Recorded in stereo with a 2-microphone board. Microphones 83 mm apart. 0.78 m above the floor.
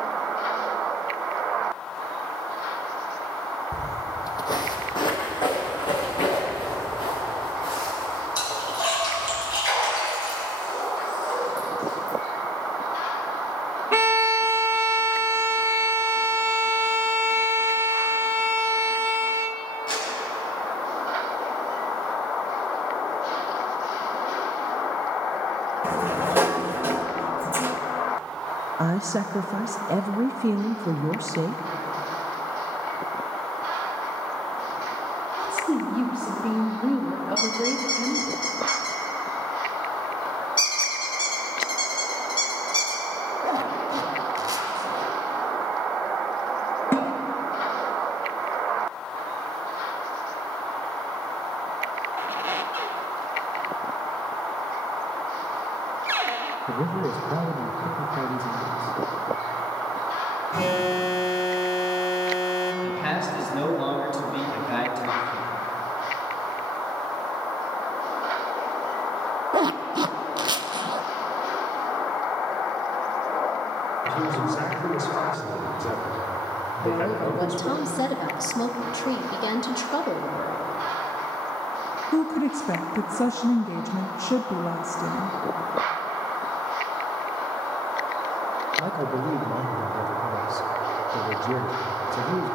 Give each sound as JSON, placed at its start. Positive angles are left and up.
{"t": 3.7, "sound": "footsteps", "side_deg": 30, "distance_m": 0.9}
{"t": 8.3, "sound": "a splash", "side_deg": 60, "distance_m": 6.0}
{"t": 13.9, "sound": "a violin", "side_deg": -30, "distance_m": 0.7}
{"t": 19.9, "sound": "a clap", "side_deg": 75, "distance_m": 5.5}
{"t": 25.8, "sound": "a sliding door", "side_deg": -25, "distance_m": 0.7}
{"t": 28.8, "sound": "a woman speaking", "side_deg": -40, "distance_m": 0.5}
{"t": 35.4, "sound": "a woman speaking", "side_deg": 10, "distance_m": 1.4}
{"t": 37.4, "sound": "a squeak", "side_deg": 75, "distance_m": 2.5}
{"t": 43.4, "sound": "a zipper", "side_deg": -50, "distance_m": 1.2}
{"t": 46.9, "sound": "a snare drum", "side_deg": 25, "distance_m": 1.7}
{"t": 52.2, "sound": "a squeak", "side_deg": -25, "distance_m": 0.5}
{"t": 56.7, "sound": "a man speaking", "side_deg": -25, "distance_m": 0.9}
{"t": 60.5, "sound": "an alarm", "side_deg": 40, "distance_m": 2.0}
{"t": 62.8, "sound": "a man speaking", "side_deg": 15, "distance_m": 3.5}
{"t": 69.5, "sound": "a zipper", "side_deg": -65, "distance_m": 0.5}
{"t": 74.0, "sound": "a man speaking", "side_deg": 40, "distance_m": 2.5}
{"t": 76.8, "sound": "a woman speaking", "side_deg": 55, "distance_m": 1.2}
{"t": 82.1, "sound": "a woman speaking", "side_deg": 40, "distance_m": 0.6}
{"t": 88.8, "sound": "a man speaking", "side_deg": -40, "distance_m": 0.9}